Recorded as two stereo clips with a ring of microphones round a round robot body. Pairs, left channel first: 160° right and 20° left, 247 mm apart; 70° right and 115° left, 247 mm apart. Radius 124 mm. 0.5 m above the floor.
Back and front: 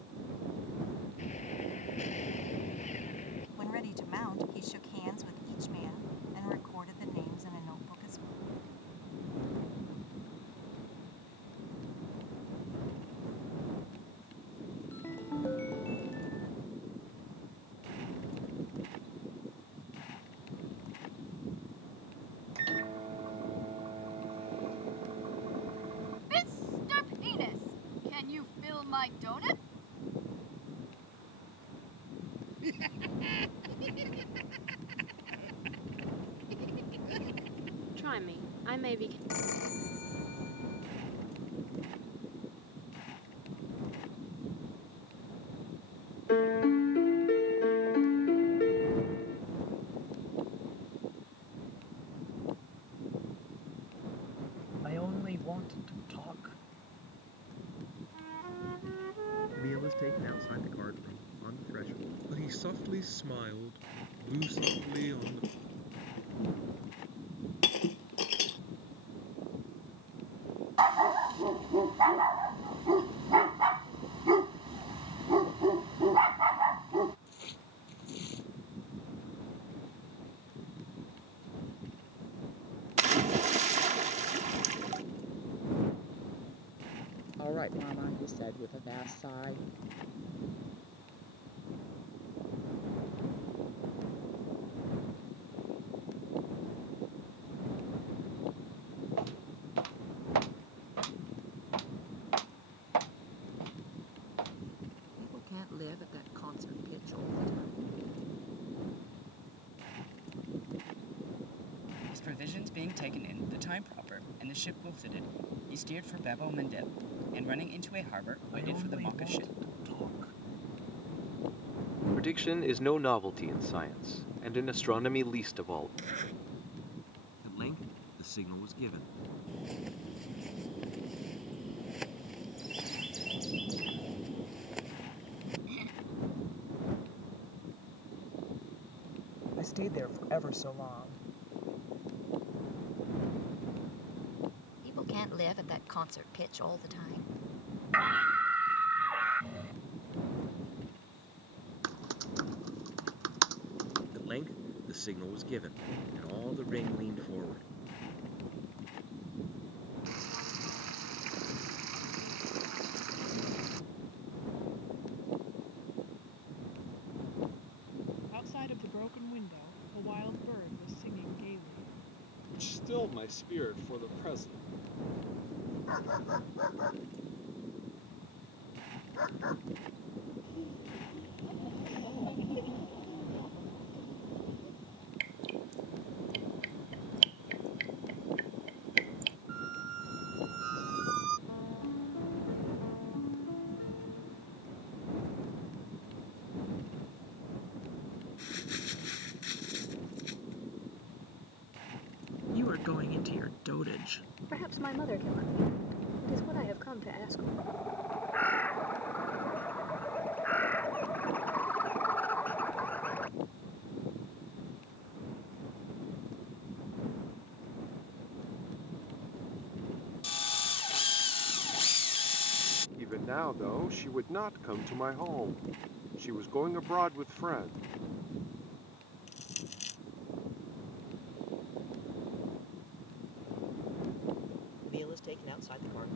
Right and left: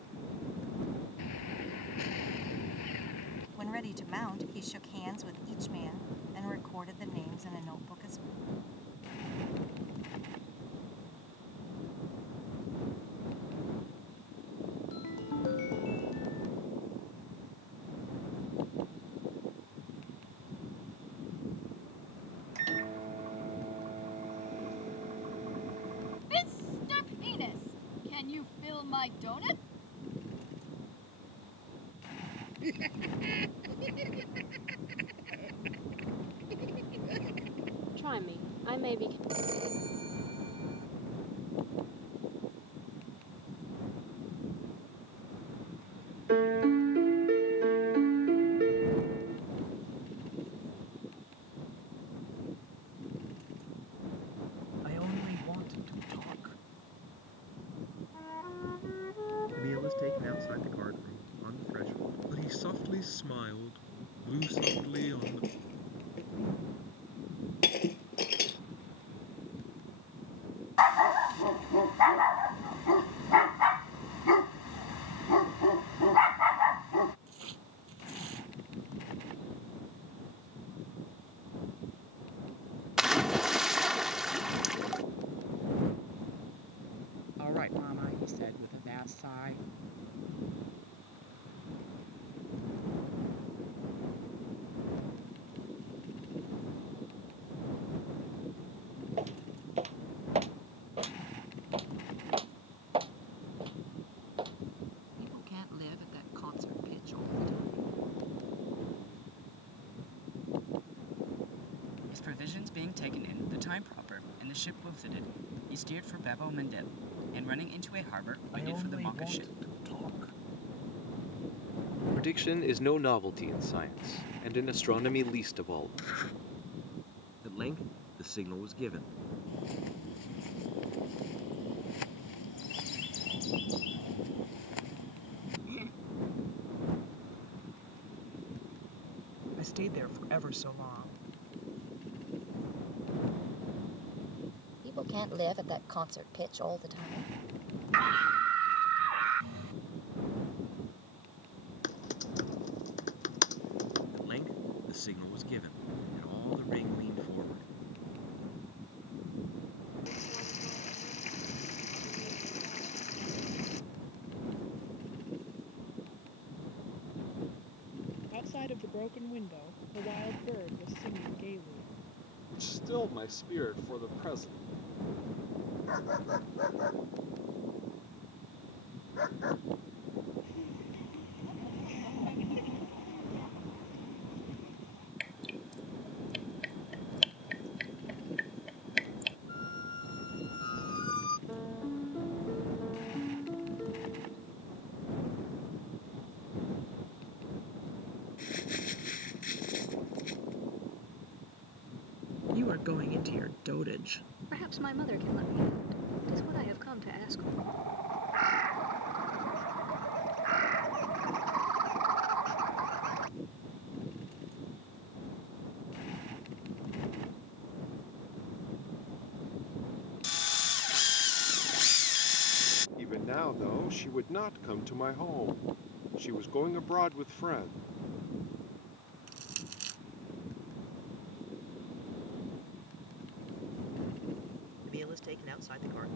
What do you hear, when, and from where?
1.2 s an explosion: 95° right
3.6 s a woman speaking: 160° right
14.9 s a ringtone: 75° right
22.6 s a microwave: 75° left
26.3 s a shout: straight ahead
32.6 s laughter: 55° left
38.0 s a woman speaking: 45° left
39.3 s a phone ringing: 175° right
46.3 s a piano: 160° left
54.8 s a man speaking: 110° left
58.1 s a flute: 10° left
59.6 s a man speaking: 155° left
62.3 s a man speaking: 30° right
64.4 s breaking glass: 120° right
70.8 s a dog barking: 50° right
77.3 s tearing paper: 150° left
83.0 s a splash: 25° left
87.4 s a woman speaking: 130° left
99.2 s footsteps: 50° left; by 105.1 s 40° left
105.2 s a woman speaking: 100° left
112.1 s a man speaking: 80° left
118.5 s a man speaking: 25° left
122.2 s a man speaking: 75° right
126.0 s a zipper: 40° right
127.4 s a man speaking: 160° right
129.5 s a bird: 65° right
135.7 s laughter: 30° left
139.6 s a woman speaking: 125° left
144.8 s a woman speaking: 175° right
147.9 s a scream: 105° left
151.8 s typing on a keyboard: 5° right
154.1 s a man speaking: 65° right
160.1 s frying: 5° right
168.3 s a woman speaking: 130° right
172.5 s a man speaking: 125° right
175.9 s a dog barking: 115° right
180.4 s laughter: 85° right
185.2 s dripping: 20° left
189.5 s a squeak: 5° left
191.5 s a piano: 155° right
198.4 s crumpling: 125° right
202.5 s a woman speaking: 165° left
204.5 s a woman speaking: 125° left
207.6 s a bird: 120° left
220.2 s a drill: 95° right
223.0 s a man speaking: 50° right
229.3 s crushing: 140° left
234.9 s a man speaking: 140° left